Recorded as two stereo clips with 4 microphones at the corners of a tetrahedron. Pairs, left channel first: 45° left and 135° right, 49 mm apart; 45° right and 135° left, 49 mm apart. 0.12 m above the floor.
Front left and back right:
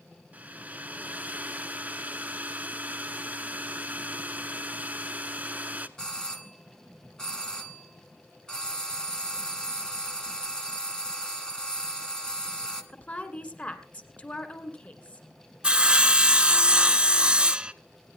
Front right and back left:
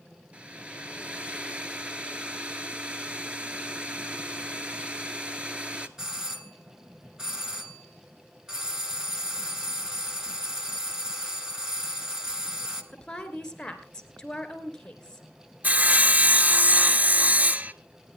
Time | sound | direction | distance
0.3 | a hair dryer | 170° right | 0.9 m
6.0 | a doorbell | 95° left | 1.5 m
12.9 | a woman speaking | 20° left | 1.8 m
15.6 | sawing | 170° left | 0.6 m